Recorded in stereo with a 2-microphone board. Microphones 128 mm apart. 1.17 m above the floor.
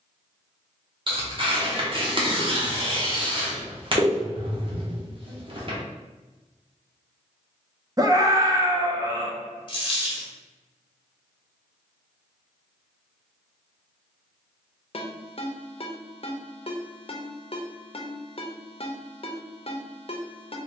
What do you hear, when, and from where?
1.1 s tearing paper: 40° right (ahead or behind), 1.0 m
8.0 s a scream: 30° right (ahead or behind), 0.7 m
9.7 s a dropped coin: 40° left (ahead or behind), 1.1 m
14.9 s a ringtone: 45° left (ahead or behind), 0.6 m